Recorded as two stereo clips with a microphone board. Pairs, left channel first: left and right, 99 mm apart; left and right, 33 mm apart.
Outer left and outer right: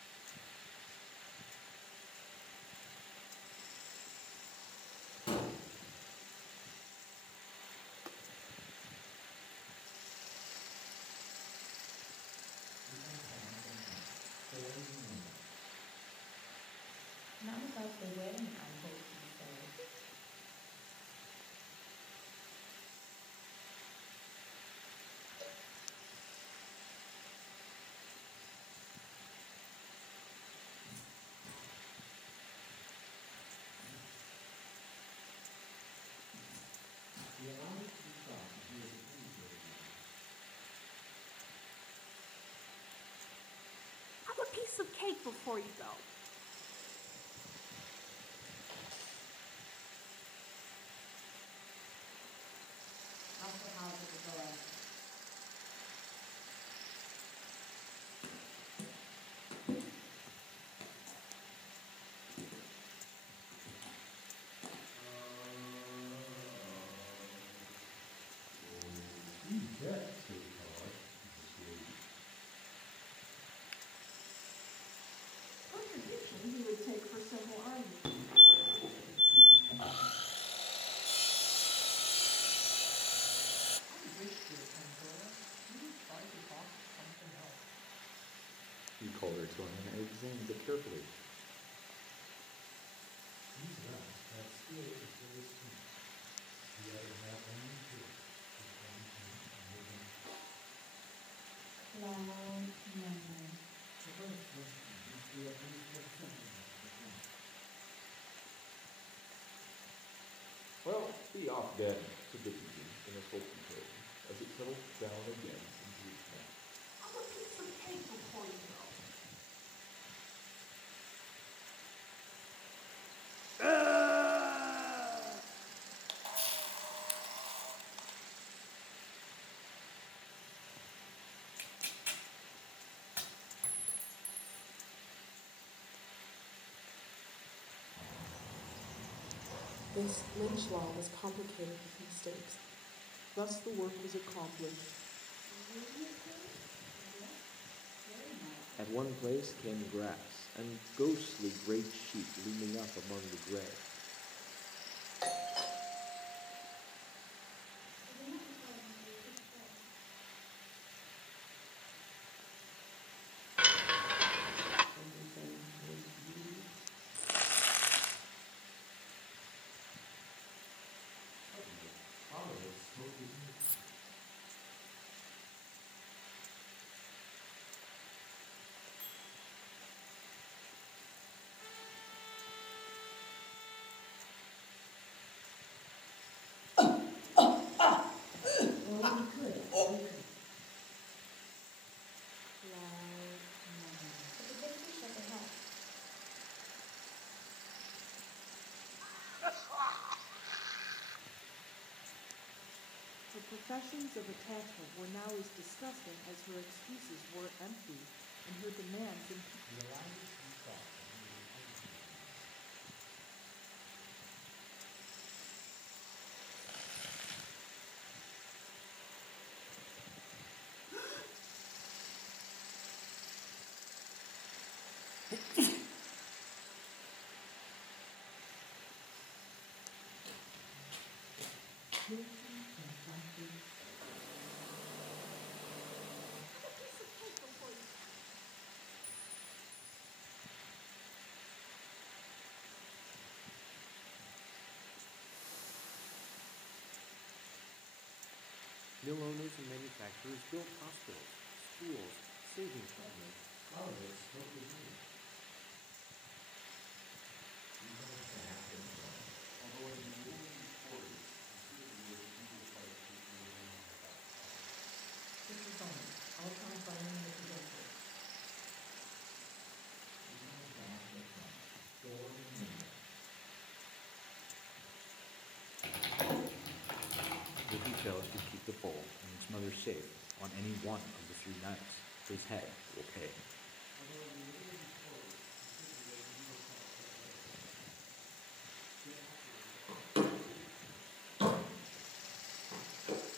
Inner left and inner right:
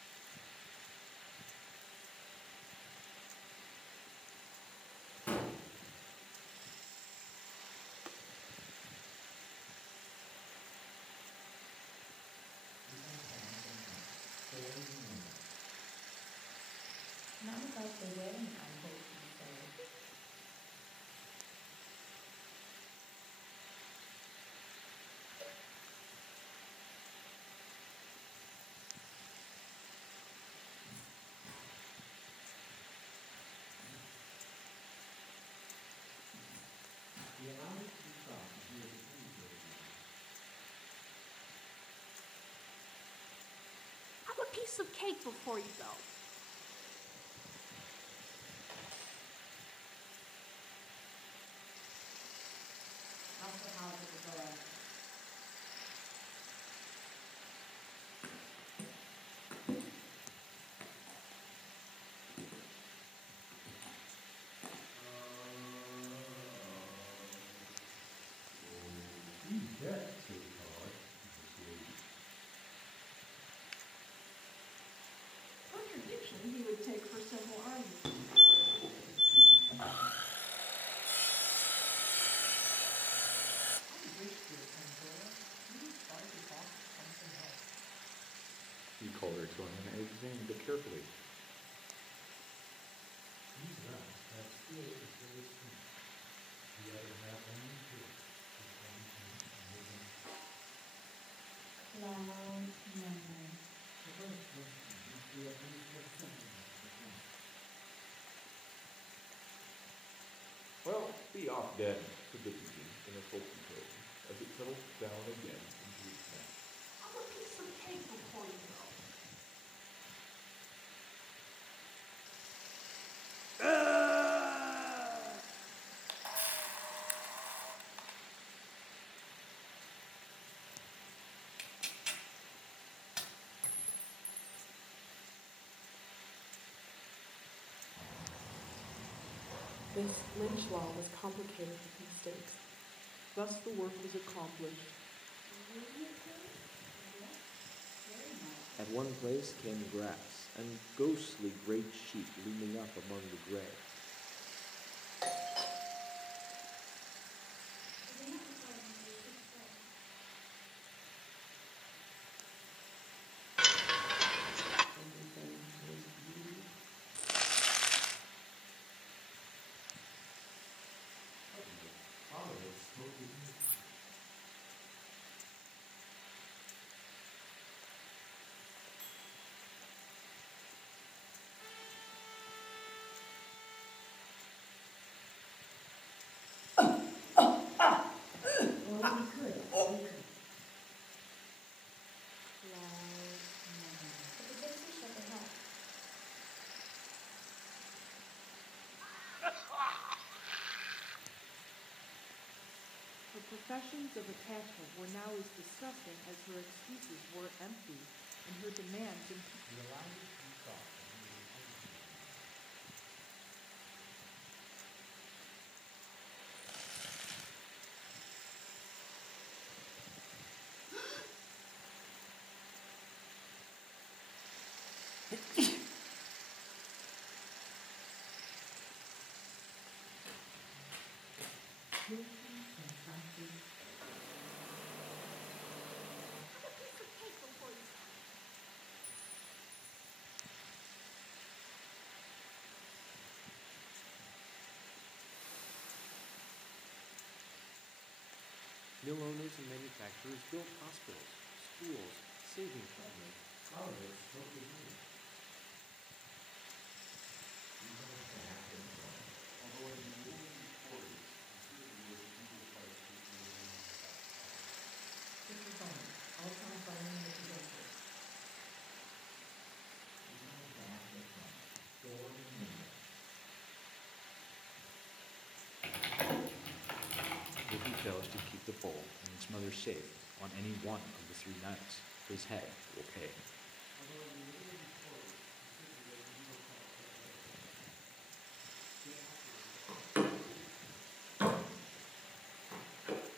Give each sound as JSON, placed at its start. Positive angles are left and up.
{"t": 5.3, "sound": "a gunshot", "side_deg": 60, "distance_m": 4.0}
{"t": 8.1, "sound": "tapping", "side_deg": -30, "distance_m": 0.7}
{"t": 12.9, "sound": "a man speaking", "side_deg": -35, "distance_m": 3.0}
{"t": 17.4, "sound": "a woman speaking", "side_deg": 5, "distance_m": 3.5}
{"t": 19.8, "sound": "a cowbell", "side_deg": -20, "distance_m": 1.3}
{"t": 25.4, "sound": "a cowbell", "side_deg": -50, "distance_m": 1.3}
{"t": 30.9, "sound": "a cupboard door", "side_deg": -45, "distance_m": 8.0}
{"t": 37.4, "sound": "a man speaking", "side_deg": -70, "distance_m": 6.0}
{"t": 44.3, "sound": "a woman speaking", "side_deg": 20, "distance_m": 0.8}
{"t": 48.7, "sound": "a dropped coin", "side_deg": -75, "distance_m": 6.0}
{"t": 53.4, "sound": "a woman speaking", "side_deg": 15, "distance_m": 5.0}
{"t": 58.2, "sound": "a thud", "side_deg": 70, "distance_m": 2.5}
{"t": 64.9, "sound": "singing", "side_deg": 45, "distance_m": 5.0}
{"t": 69.4, "sound": "a man speaking", "side_deg": 60, "distance_m": 3.0}
{"t": 73.7, "sound": "a finger snap", "side_deg": 15, "distance_m": 0.7}
{"t": 75.7, "sound": "a woman speaking", "side_deg": 30, "distance_m": 3.0}
{"t": 78.0, "sound": "a fire alarm", "side_deg": -15, "distance_m": 2.0}
{"t": 79.7, "sound": "sawing", "side_deg": 80, "distance_m": 0.6}
{"t": 83.9, "sound": "a woman speaking", "side_deg": 0, "distance_m": 2.5}
{"t": 89.0, "sound": "a man speaking", "side_deg": -40, "distance_m": 1.4}
{"t": 93.5, "sound": "a man speaking", "side_deg": -50, "distance_m": 7.0}
{"t": 100.2, "sound": "a snare drum", "side_deg": -80, "distance_m": 4.0}
{"t": 101.8, "sound": "a woman speaking", "side_deg": -35, "distance_m": 3.0}
{"t": 104.0, "sound": "a man speaking", "side_deg": -15, "distance_m": 5.5}
{"t": 110.8, "sound": "a man speaking", "side_deg": 45, "distance_m": 1.3}
{"t": 117.0, "sound": "a woman speaking", "side_deg": -15, "distance_m": 4.0}
{"t": 123.6, "sound": "a shout", "side_deg": -15, "distance_m": 0.8}
{"t": 126.1, "sound": "a camera shutter", "side_deg": -80, "distance_m": 1.5}
{"t": 131.6, "sound": "tearing paper", "side_deg": -20, "distance_m": 2.5}
{"t": 133.6, "sound": "a clink", "side_deg": -20, "distance_m": 1.2}
{"t": 138.0, "sound": "a bird", "side_deg": 40, "distance_m": 3.0}
{"t": 139.9, "sound": "a woman speaking", "side_deg": -50, "distance_m": 1.5}
{"t": 143.4, "sound": "a woman speaking", "side_deg": 45, "distance_m": 1.4}
{"t": 145.4, "sound": "a woman speaking", "side_deg": -35, "distance_m": 6.5}
{"t": 148.8, "sound": "a man speaking", "side_deg": 10, "distance_m": 0.7}
{"t": 155.2, "sound": "a doorbell", "side_deg": 0, "distance_m": 2.0}
{"t": 158.1, "sound": "a woman speaking", "side_deg": -40, "distance_m": 8.0}
{"t": 163.6, "sound": "a chime", "side_deg": -15, "distance_m": 0.6}
{"t": 164.9, "sound": "a woman speaking", "side_deg": -10, "distance_m": 1.7}
{"t": 167.2, "sound": "crumpling", "side_deg": 20, "distance_m": 1.4}
{"t": 171.5, "sound": "a man speaking", "side_deg": -15, "distance_m": 3.5}
{"t": 173.6, "sound": "cutlery clinking", "side_deg": -60, "distance_m": 0.7}
{"t": 179.0, "sound": "a microwave", "side_deg": -15, "distance_m": 3.5}
{"t": 181.6, "sound": "a trumpet", "side_deg": 10, "distance_m": 4.0}
{"t": 186.8, "sound": "a shout", "side_deg": 70, "distance_m": 2.0}
{"t": 188.8, "sound": "a woman speaking", "side_deg": 50, "distance_m": 5.0}
{"t": 192.4, "sound": "a woman speaking", "side_deg": -25, "distance_m": 1.7}
{"t": 194.4, "sound": "a woman speaking", "side_deg": 10, "distance_m": 3.0}
{"t": 199.0, "sound": "a cough", "side_deg": -35, "distance_m": 0.8}
{"t": 203.3, "sound": "a woman speaking", "side_deg": 35, "distance_m": 0.9}
{"t": 209.7, "sound": "a man speaking", "side_deg": -70, "distance_m": 2.5}
{"t": 216.6, "sound": "crumpling", "side_deg": 10, "distance_m": 3.0}
{"t": 220.9, "sound": "a gasp", "side_deg": 25, "distance_m": 1.2}
{"t": 225.3, "sound": "a sneeze", "side_deg": 20, "distance_m": 1.0}
{"t": 230.2, "sound": "footsteps", "side_deg": -75, "distance_m": 6.0}
{"t": 232.1, "sound": "a woman speaking", "side_deg": -65, "distance_m": 5.0}
{"t": 233.8, "sound": "a hair dryer", "side_deg": -50, "distance_m": 2.5}
{"t": 236.5, "sound": "a woman speaking", "side_deg": -50, "distance_m": 1.9}
{"t": 239.0, "sound": "a clink", "side_deg": -80, "distance_m": 6.0}
{"t": 245.3, "sound": "frying", "side_deg": 40, "distance_m": 4.0}
{"t": 249.0, "sound": "a man speaking", "side_deg": -20, "distance_m": 0.7}
{"t": 253.0, "sound": "a man speaking", "side_deg": -60, "distance_m": 5.0}
{"t": 257.8, "sound": "a man speaking", "side_deg": 0, "distance_m": 5.5}
{"t": 259.6, "sound": "a man speaking", "side_deg": -25, "distance_m": 4.0}
{"t": 265.5, "sound": "a woman speaking", "side_deg": -5, "distance_m": 2.0}
{"t": 270.3, "sound": "a man speaking", "side_deg": -40, "distance_m": 7.0}
{"t": 275.8, "sound": "typing on a keyboard", "side_deg": 40, "distance_m": 3.0}
{"t": 277.7, "sound": "a man speaking", "side_deg": 20, "distance_m": 1.1}
{"t": 284.0, "sound": "a man speaking", "side_deg": -70, "distance_m": 5.5}
{"t": 289.9, "sound": "a door slam", "side_deg": -70, "distance_m": 4.0}